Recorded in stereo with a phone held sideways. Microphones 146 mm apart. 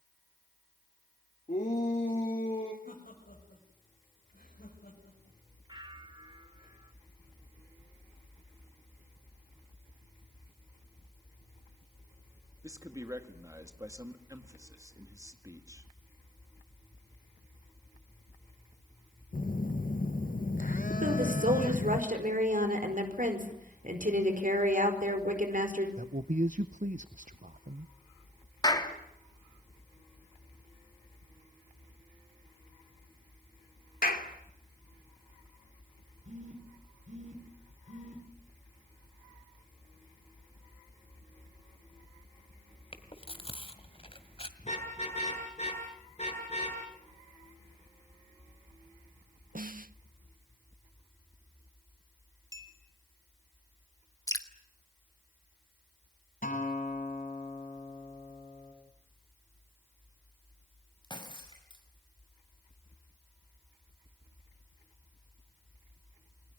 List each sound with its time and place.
1.5 s a shout: 60° left (ahead or behind), 2.5 m; by 2.8 s 40° left (ahead or behind), 2.5 m
2.9 s laughter: 80° left, 7.5 m
5.7 s a bell: 35° right (ahead or behind), 2.5 m
12.6 s a man speaking: 20° right (ahead or behind), 2.0 m
19.3 s a phone buzzing: 70° left (ahead or behind), 0.8 m
21.0 s a woman speaking: 65° right (ahead or behind), 4.5 m
26.0 s a man speaking: 60° right (ahead or behind), 0.7 m
28.6 s a clap: 30° left (ahead or behind), 3 m
34.0 s a clap: 80° left, 2.5 m
36.2 s a phone buzzing: 55° right (ahead or behind), 4.5 m
42.9 s chewing: 40° left (ahead or behind), 1.9 m
44.6 s a car horn: 50° left (ahead or behind), 8 m
49.5 s a snare drum: 70° right (ahead or behind), 0.6 m
52.5 s a clink: 20° left (ahead or behind), 4.5 m
54.3 s dripping: 25° left (ahead or behind), 1.5 m
56.4 s a guitar: 75° left (ahead or behind), 9 m
61.0 s breaking glass: 30° left (ahead or behind), 5 m